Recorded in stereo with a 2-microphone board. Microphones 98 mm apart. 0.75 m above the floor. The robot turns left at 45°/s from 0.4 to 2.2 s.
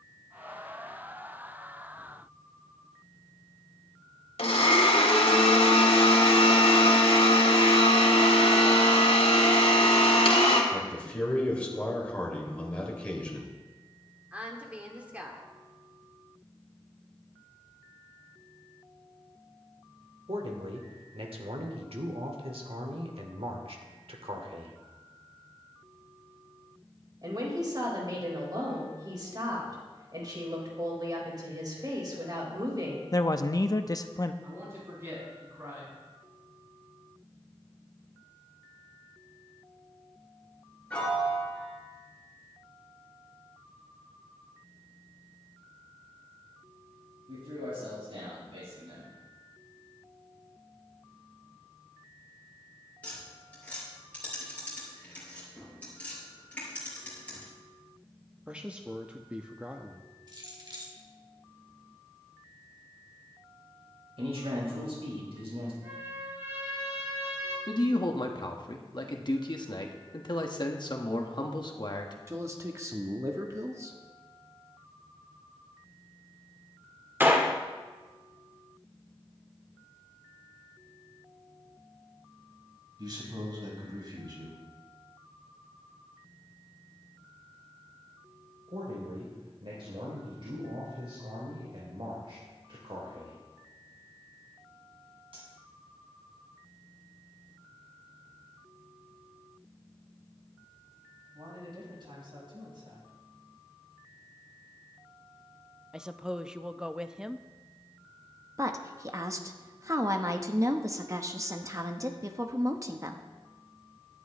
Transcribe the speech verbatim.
But the fury of Squire Harding on that occasion. I'm to be in the sky. Accordingly, next morning he drew off his army and marched to Carhae. And when he saw the maiden alone, he stopped, and she looked boldly up into his face without moving. There was neither discipline. I want to forget, he cried. We threw ourselves down, facing them. Precious words would be forgotten. And each ran full speed to his nest. So do you hold my palfrey, like a duteous knight, until I send some more humble squire to... Shall us take some liver pills? You suppose I could refuse you? Accordingly, next morning he drew off his army and marched to Carhae. Why at a different time stop doing so? I suppose you will go with him? But, he asked, how am I to know the sagacious and talented before promoting them?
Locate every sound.
4.4 s a blender: 85° left, 2 m
10.7 s a man speaking: 15° left (ahead or behind), 2.5 m
14.3 s a woman speaking: 15° right (ahead or behind), 2 m
20.3 s a man speaking: 75° right (ahead or behind), 2 m
27.2 s a woman speaking: 45° right (ahead or behind), 4 m
33.1 s a man speaking: 40° left (ahead or behind), 0.6 m
34.4 s a man speaking: 30° right (ahead or behind), 5.5 m
40.9 s a piano: 10° left (ahead or behind), 7 m
47.3 s a man speaking: 70° right (ahead or behind), 6 m
53.0 s tapping: 15° left (ahead or behind), 5.5 m
58.5 s a man speaking: 10° right (ahead or behind), 0.8 m
60.3 s keys jangling: 50° right (ahead or behind), 1.8 m
64.2 s a man speaking: 75° right (ahead or behind), 4 m
65.8 s a trumpet: 25° right (ahead or behind), 5.5 m
67.7 s a man speaking: 50° left (ahead or behind), 1.3 m
72.3 s a man speaking: 30° right (ahead or behind), 1.1 m
77.2 s a gunshot: 20° right (ahead or behind), 1.6 m
83.0 s a man speaking: 45° right (ahead or behind), 4.5 m
88.7 s a man speaking: 65° right (ahead or behind), 3 m
95.3 s cutlery clinking: 65° right (ahead or behind), 4 m
101.3 s a man speaking: 55° right (ahead or behind), 4.5 m
105.9 s a woman speaking: 5° right (ahead or behind), 0.5 m
108.6 s a woman speaking: 30° right (ahead or behind), 0.9 m